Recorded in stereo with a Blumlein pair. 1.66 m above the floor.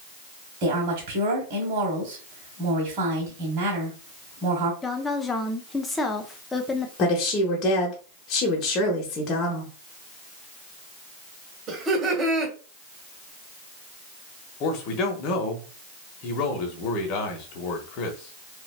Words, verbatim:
They are much purer in morals, more refined in manner, more hard. Jean Valjean himself opened the... But if she were dead, she would surely see Donald. Of course, we don't know. He rolled his worried eyes toward Chris.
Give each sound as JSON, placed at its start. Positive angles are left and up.
{"t": 0.6, "sound": "a woman speaking", "azimuth_deg": -40, "distance_m": 1.4}
{"t": 4.8, "sound": "a woman speaking", "azimuth_deg": 10, "distance_m": 0.8}
{"t": 7.0, "sound": "a woman speaking", "azimuth_deg": 30, "distance_m": 1.2}
{"t": 11.7, "sound": "laughter", "azimuth_deg": -25, "distance_m": 1.3}
{"t": 14.6, "sound": "a man speaking", "azimuth_deg": 40, "distance_m": 1.1}